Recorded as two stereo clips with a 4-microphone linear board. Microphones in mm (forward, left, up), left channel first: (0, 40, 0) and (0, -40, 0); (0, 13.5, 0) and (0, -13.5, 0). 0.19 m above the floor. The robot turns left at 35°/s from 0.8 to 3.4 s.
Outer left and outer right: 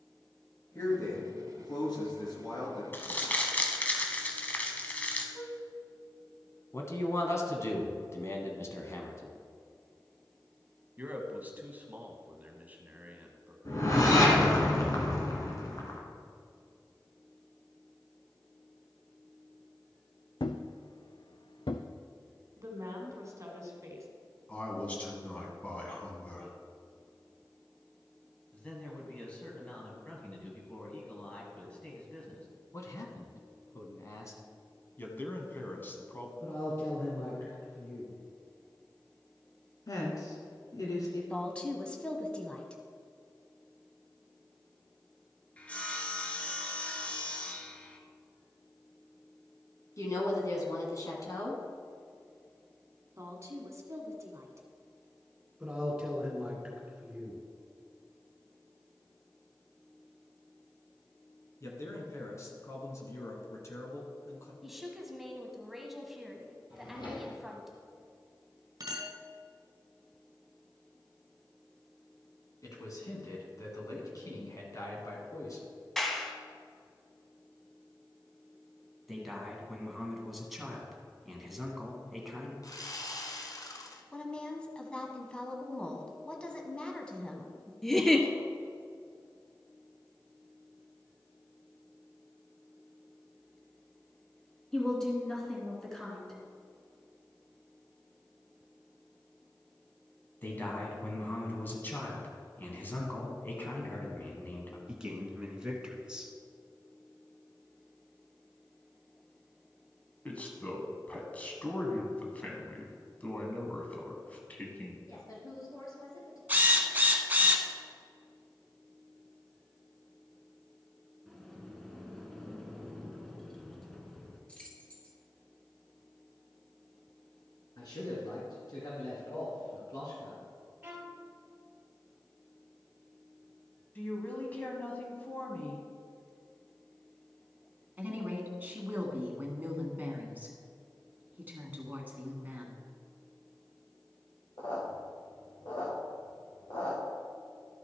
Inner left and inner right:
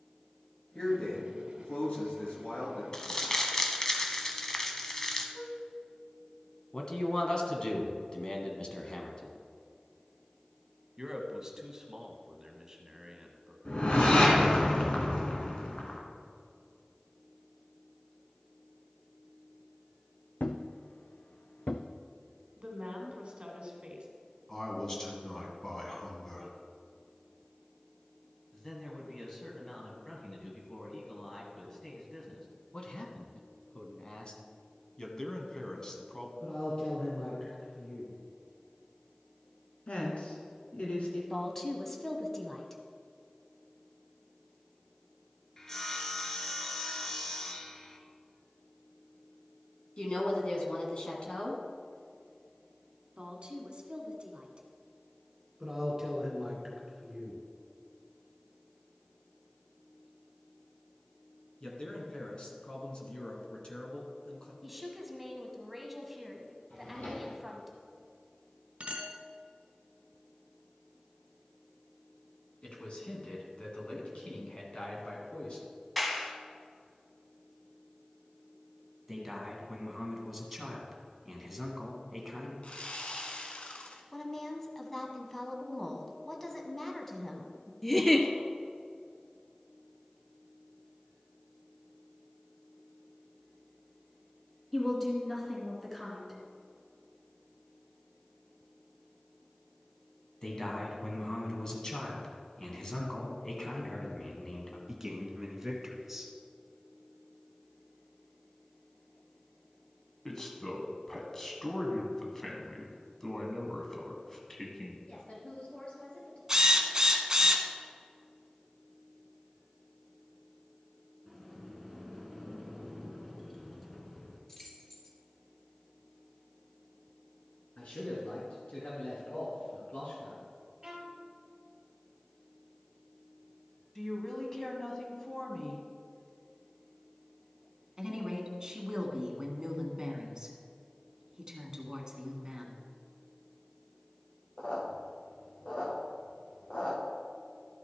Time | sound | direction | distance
0.8 | a man speaking | 145° left | 3.5 m
2.9 | crumpling | 30° left (ahead or behind) | 1.0 m
5.3 | a flute | 10° left (ahead or behind) | 0.6 m
6.7 | a man speaking | 35° left (ahead or behind) | 1.3 m
11.0 | a man speaking | 20° right (ahead or behind) | 1.0 m
13.7 | a whoosh | 50° left (ahead or behind) | 1.8 m
20.4 | a thud | 75° left (ahead or behind) | 0.7 m
22.6 | a woman speaking | 40° right (ahead or behind) | 1.5 m
24.5 | a man speaking | 15° left (ahead or behind) | 1.8 m
28.5 | a man speaking | 20° left (ahead or behind) | 1.7 m
32.7 | a man speaking | 40° left (ahead or behind) | 1.3 m
35.0 | a man speaking | 25° left (ahead or behind) | 1.2 m
36.4 | a man speaking | 40° left (ahead or behind) | 1.9 m
39.9 | a woman speaking | 50° left (ahead or behind) | 2.5 m
41.3 | a woman speaking | 15° left (ahead or behind) | 1.1 m
45.6 | sawing | 20° left (ahead or behind) | 1.1 m
50.0 | a woman speaking | 45° left (ahead or behind) | 1.8 m
53.2 | a woman speaking | 40° right (ahead or behind) | 1.3 m
55.6 | a man speaking | 10° right (ahead or behind) | 2.5 m
61.6 | a man speaking | 40° left (ahead or behind) | 1.9 m
64.6 | a woman speaking | centre (ahead or behind) | 1.1 m
66.7 | a drawer | 75° left (ahead or behind) | 2.5 m
68.8 | a clink | 55° right (ahead or behind) | 1.4 m
72.6 | a man speaking | 45° left (ahead or behind) | 2 m
76.0 | a clap | 5° left (ahead or behind) | 1.0 m
79.1 | a man speaking | centre (ahead or behind) | 1.7 m
82.6 | sawing | 50° left (ahead or behind) | 0.9 m
84.1 | a woman speaking | 15° left (ahead or behind) | 1.2 m
87.8 | a giggle | 5° left (ahead or behind) | 0.9 m
94.7 | a woman speaking | 5° left (ahead or behind) | 2.5 m
100.4 | a man speaking | 25° left (ahead or behind) | 1.9 m
104.9 | a man speaking | 10° right (ahead or behind) | 1.7 m
110.2 | a man speaking | 20° left (ahead or behind) | 1.5 m
115.1 | a woman speaking | 50° left (ahead or behind) | 3 m
116.5 | a drill | 20° right (ahead or behind) | 0.9 m
121.3 | a sliding door | 5° left (ahead or behind) | 1.2 m
124.5 | keys jangling | 20° left (ahead or behind) | 2.0 m
127.8 | a man speaking | 60° left (ahead or behind) | 2 m
130.8 | a violin | 25° right (ahead or behind) | 2.5 m
133.9 | a woman speaking | 20° left (ahead or behind) | 1.5 m
138.0 | a woman speaking | 25° right (ahead or behind) | 1.5 m
144.6 | a squeak | 80° left | 3 m